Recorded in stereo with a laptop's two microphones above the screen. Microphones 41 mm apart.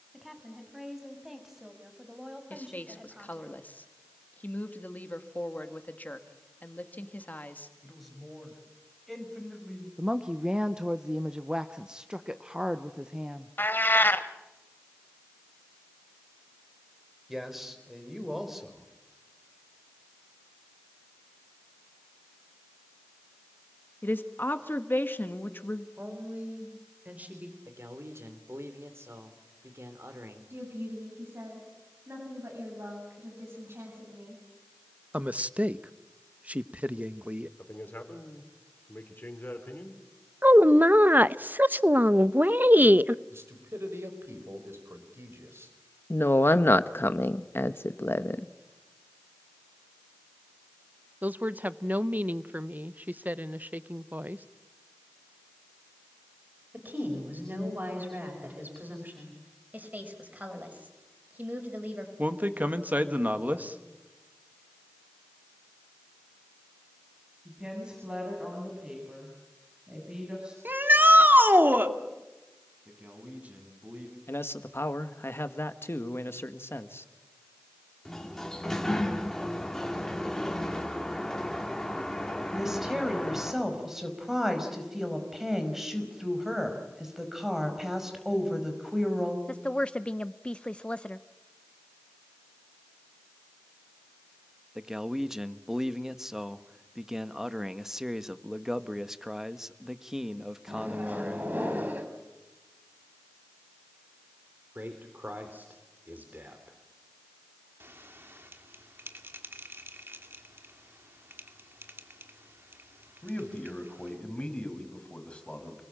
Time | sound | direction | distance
0.1 | a woman speaking | 5° right (ahead or behind) | 7.5 m
2.5 | a woman speaking | 40° left (ahead or behind) | 1.9 m
7.8 | a man speaking | centre (ahead or behind) | 7.5 m
10.0 | a woman speaking | 20° right (ahead or behind) | 0.9 m
13.6 | a cat meowing | 55° left (ahead or behind) | 1.4 m
17.3 | a man speaking | 5° right (ahead or behind) | 5.5 m
24.0 | a woman speaking | 50° left (ahead or behind) | 1.7 m
26.0 | a woman speaking | 35° right (ahead or behind) | 5 m
27.6 | a man speaking | 85° right | 3.5 m
30.5 | a woman speaking | 75° right (ahead or behind) | 9 m
35.1 | a man speaking | 35° right (ahead or behind) | 0.8 m
37.6 | a man speaking | 50° left (ahead or behind) | 3.5 m
40.4 | a woman speaking | 45° right (ahead or behind) | 0.7 m
43.3 | a man speaking | 80° right | 5 m
46.1 | a woman speaking | 60° left (ahead or behind) | 0.8 m
51.2 | a woman speaking | 45° right (ahead or behind) | 0.8 m
56.7 | a woman speaking | 50° right (ahead or behind) | 5.5 m
59.7 | a woman speaking | 45° right (ahead or behind) | 5 m
62.2 | a man speaking | 40° right (ahead or behind) | 1.6 m
67.5 | a woman speaking | 20° right (ahead or behind) | 8 m
70.7 | a shout | 50° right (ahead or behind) | 2 m
72.8 | a man speaking | 30° right (ahead or behind) | 8 m
74.3 | a man speaking | 65° left (ahead or behind) | 1.7 m
78.0 | a sliding door | 10° left (ahead or behind) | 3 m
82.5 | a woman speaking | 5° right (ahead or behind) | 5 m
89.5 | a woman speaking | 25° left (ahead or behind) | 0.6 m
94.8 | a man speaking | 10° right (ahead or behind) | 1.5 m
100.7 | a microwave | 45° right (ahead or behind) | 4.5 m
104.8 | a man speaking | 45° right (ahead or behind) | 3.5 m
107.8 | a bell | 60° right (ahead or behind) | 2.5 m
113.2 | a man speaking | 25° left (ahead or behind) | 7.5 m